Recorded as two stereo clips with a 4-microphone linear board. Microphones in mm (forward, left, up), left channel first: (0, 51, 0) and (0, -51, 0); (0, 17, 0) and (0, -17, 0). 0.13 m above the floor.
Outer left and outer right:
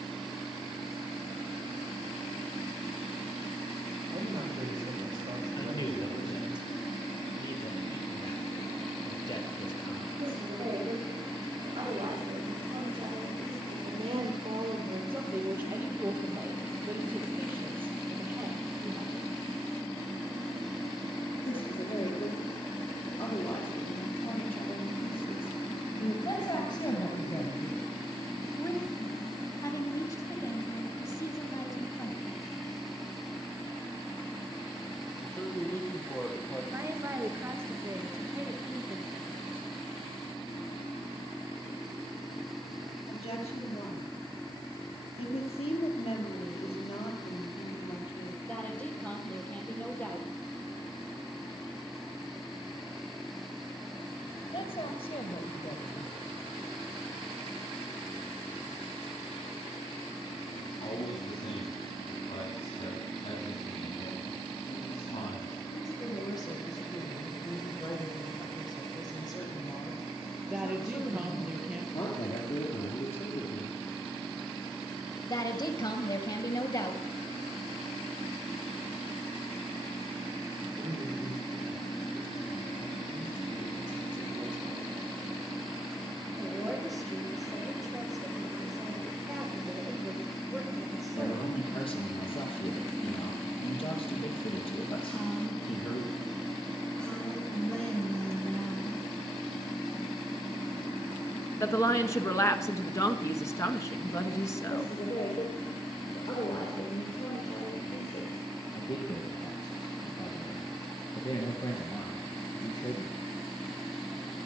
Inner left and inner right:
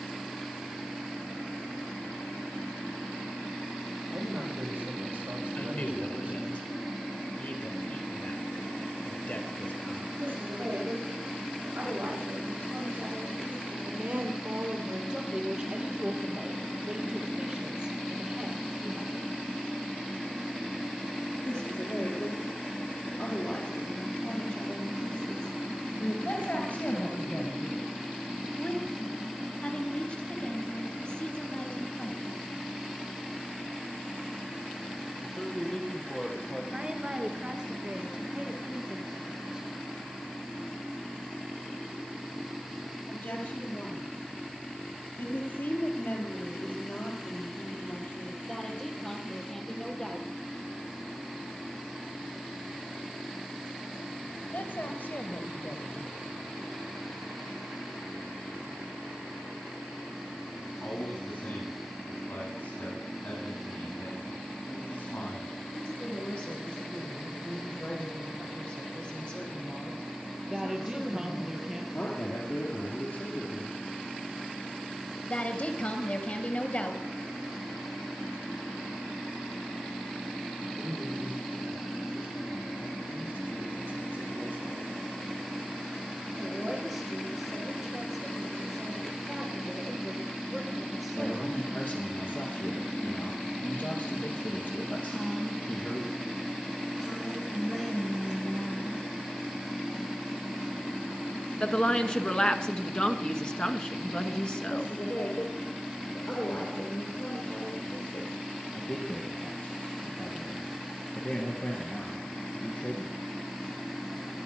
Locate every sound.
4.1 s a man speaking: 45° right (ahead or behind), 5.5 m
5.5 s a man speaking: 50° left (ahead or behind), 3 m
10.2 s a woman speaking: 50° right (ahead or behind), 8 m
13.7 s a woman speaking: 55° right (ahead or behind), 4.5 m
15.1 s a woman speaking: 20° right (ahead or behind), 4 m
21.4 s a woman speaking: 60° left (ahead or behind), 3 m
26.2 s a woman speaking: 40° left (ahead or behind), 2.5 m
28.6 s a woman speaking: 35° left (ahead or behind), 2.5 m
35.2 s a man speaking: 20° left (ahead or behind), 3.5 m
36.7 s a woman speaking: 20° right (ahead or behind), 1.7 m
43.1 s a woman speaking: 65° left (ahead or behind), 4 m
48.5 s a woman speaking: 15° left (ahead or behind), 3.5 m
54.5 s a woman speaking: 55° left (ahead or behind), 3 m
60.6 s a man speaking: 70° left (ahead or behind), 9.5 m
65.7 s a woman speaking: 40° left (ahead or behind), 7 m
70.5 s a woman speaking: 10° right (ahead or behind), 3 m
71.9 s a man speaking: 65° left (ahead or behind), 3.5 m
75.3 s a woman speaking: 40° left (ahead or behind), 2.0 m
80.6 s a man speaking: 45° right (ahead or behind), 7 m
86.4 s a woman speaking: centre (ahead or behind), 3 m
91.2 s a man speaking: 55° left (ahead or behind), 4.5 m
95.0 s a woman speaking: 10° left (ahead or behind), 4 m
101.6 s a woman speaking: 30° left (ahead or behind), 1.1 m
104.7 s a woman speaking: 55° left (ahead or behind), 3.5 m
108.7 s a man speaking: 40° left (ahead or behind), 2 m